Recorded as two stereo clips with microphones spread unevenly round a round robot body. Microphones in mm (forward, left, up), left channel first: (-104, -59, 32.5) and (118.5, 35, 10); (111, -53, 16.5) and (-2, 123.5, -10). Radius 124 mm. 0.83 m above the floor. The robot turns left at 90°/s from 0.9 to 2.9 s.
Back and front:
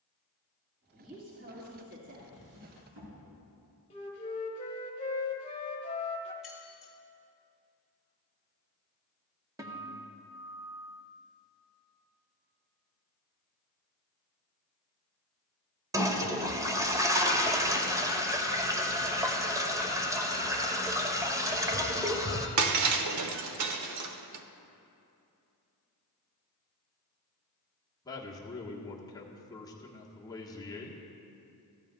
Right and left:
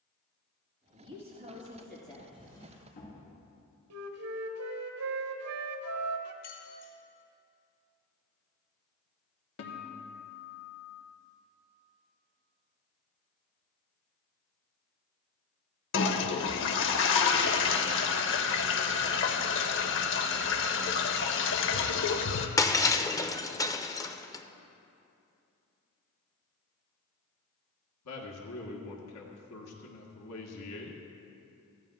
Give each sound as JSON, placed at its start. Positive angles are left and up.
{"t": 0.9, "sound": "a woman speaking", "azimuth_deg": 120, "distance_m": 2.5}
{"t": 2.3, "sound": "a drawer", "azimuth_deg": 40, "distance_m": 4.5}
{"t": 3.9, "sound": "a flute", "azimuth_deg": 135, "distance_m": 1.1}
{"t": 6.4, "sound": "keys jangling", "azimuth_deg": -65, "distance_m": 2.0}
{"t": 9.6, "sound": "a guitar", "azimuth_deg": -50, "distance_m": 1.4}
{"t": 15.9, "sound": "a toilet flushing", "azimuth_deg": -55, "distance_m": 0.9}
{"t": 22.6, "sound": "breaking glass", "azimuth_deg": 10, "distance_m": 0.7}
{"t": 28.1, "sound": "a man speaking", "azimuth_deg": -80, "distance_m": 1.7}